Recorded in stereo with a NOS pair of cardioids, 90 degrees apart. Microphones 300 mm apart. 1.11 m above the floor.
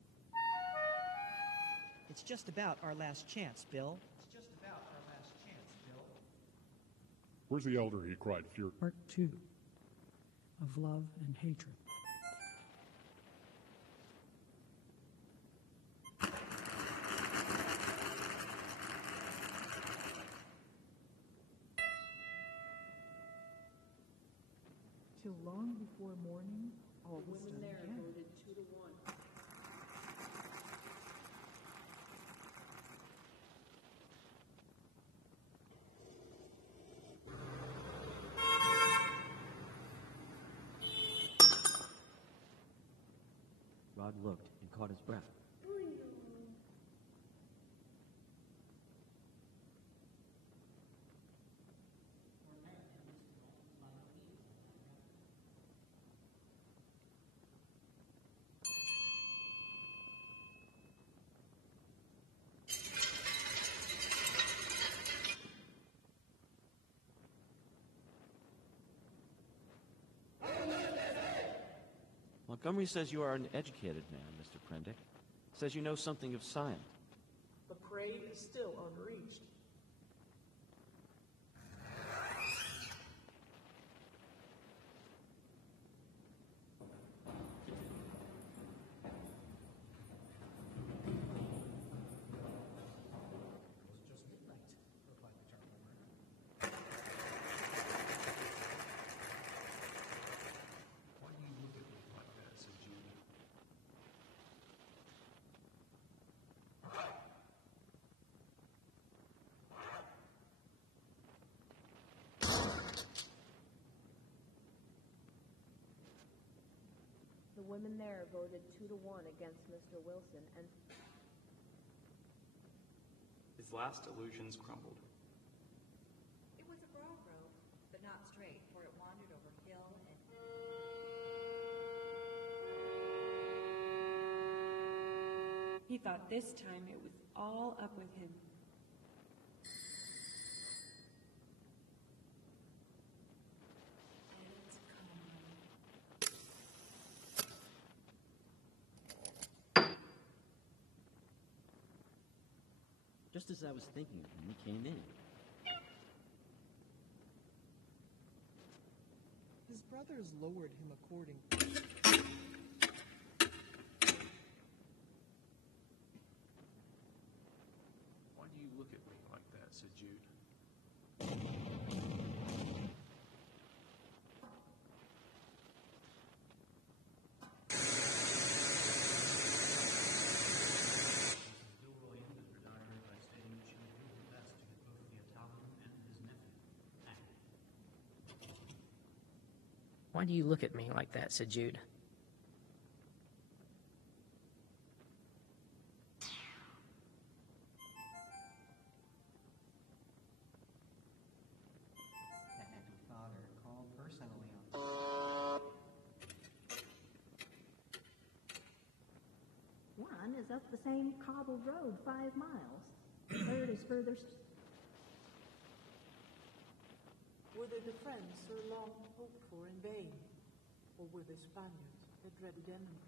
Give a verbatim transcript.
It's just about our last chance, Bill. It's just about our last chance, Bill. Where's the elder? He cried furiously. Part two of Love and Hatred. Till long before morning, all was done there again. Voted two to one. Rod looked and caught his breath. Montgomery says you are an educated man, Mister Prendick. Says you know something of science. The prey is still unreached. The women there voted two to one against Mister Wilson, and his last illusions crumbled. It was a broad road, but not straight, for it wandered over hill and he thought this time it was all up with him. Just as I was thinking of him, he came in. His brothers lowered him according. Why do you look at me like that? Said Jude. Why do you look at me like that? Said Jude. Happy father called personally on. One is up the same cobbled road five miles. The third is further. Were they the friends so long hoped for in vain, or were they Spaniards that dreaded enemy?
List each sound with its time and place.
0.3 s a flute: 10° left, 2.5 m
2.1 s a man speaking: 30° right, 0.7 m
4.1 s a man speaking: 35° left, 8 m
7.5 s a man speaking: 25° right, 0.7 m
8.8 s a man speaking: 55° left, 0.6 m
11.9 s a ringtone: 40° right, 1.4 m
16.2 s crumpling: 60° left, 5 m
21.8 s a piano: 40° right, 3 m
25.2 s a woman speaking: 5° left, 1.8 m
27.2 s a woman speaking: 50° left, 3.5 m
29.1 s crumpling: 10° right, 3.5 m
35.7 s keys jangling: 25° left, 4.5 m
37.3 s a car horn: 15° left, 7 m
41.4 s breaking glass: 10° left, 2 m
44.0 s a man speaking: 55° right, 0.8 m
45.6 s a child speaking: 40° left, 2.5 m
52.4 s a man speaking: 25° right, 9.5 m
58.6 s a bell: 40° left, 8.5 m
62.7 s a chime: 30° right, 3 m
65.5 s a snare drum: 20° right, 6 m
70.4 s a shout: 35° right, 4.5 m
72.5 s a man speaking: straight ahead, 0.7 m
77.7 s a woman speaking: 10° left, 4.5 m
81.5 s a zipper: 35° left, 5 m
86.8 s running footsteps: 70° left, 5 m
93.7 s a man speaking: 60° left, 7 m
96.6 s crumpling: 40° left, 6 m
101.2 s a man speaking: 70° left, 6 m
106.8 s a zipper: 60° left, 3.5 m
112.4 s a gunshot: 15° left, 1.1 m
117.6 s a woman speaking: 5° left, 1.5 m
120.9 s a snare drum: 40° left, 8 m
123.6 s a man speaking: 5° left, 4 m
126.6 s a woman speaking: 35° left, 5 m
130.3 s a violin: 35° left, 7 m
132.6 s a violin: 50° right, 0.6 m
135.9 s a woman speaking: 25° right, 3 m
139.6 s a phone ringing: 40° left, 6.5 m
144.3 s a woman speaking: 35° right, 5 m
146.2 s a camera shutter: 55° right, 1.6 m
149.8 s a piano: straight ahead, 0.6 m
153.3 s a man speaking: 45° left, 1.4 m
155.7 s a cat meowing: 20° right, 1.3 m
159.7 s a woman speaking: 35° right, 1.2 m
161.5 s a thud: 65° left, 1.3 m
166.2 s a snare drum: 30° left, 6.5 m
168.4 s a man speaking: 70° left, 2 m
171.2 s an explosion: 20° left, 1.4 m
174.4 s a cupboard door: 15° right, 4 m
177.7 s a hiss: 10° left, 3 m
181.4 s a man speaking: 50° left, 8.5 m
188.2 s a rattle: 20° left, 4 m
190.1 s a man speaking: 40° left, 0.6 m
196.2 s a whoosh: 5° left, 4 m
197.8 s a ringtone: 25° left, 4 m
202.6 s a man speaking: 5° right, 6.5 m
204.7 s a buzzer: 15° right, 1.8 m
206.2 s a thud: 65° left, 2.5 m
210.0 s a woman speaking: 50° left, 1.9 m
213.3 s throat clearing: 25° right, 8 m
217.5 s a woman speaking: 10° right, 3.5 m